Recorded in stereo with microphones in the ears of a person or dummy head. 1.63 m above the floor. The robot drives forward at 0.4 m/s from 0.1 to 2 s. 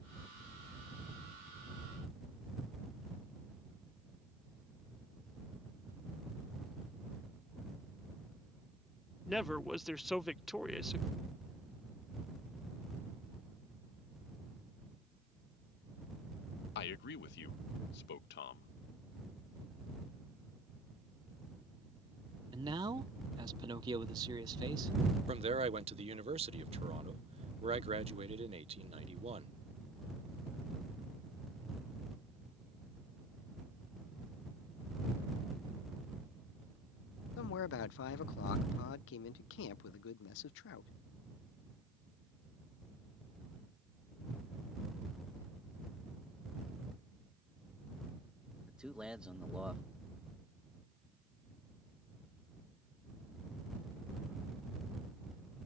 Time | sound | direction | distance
9.3 | a man speaking | centre (ahead or behind) | ?
16.8 | a man speaking | 60° left (ahead or behind) | ?
22.5 | a man speaking | 20° right (ahead or behind) | ?
25.3 | a man speaking | 30° right (ahead or behind) | ?
37.4 | a man speaking | 70° left (ahead or behind) | ?
48.7 | a man speaking | 5° right (ahead or behind) | ?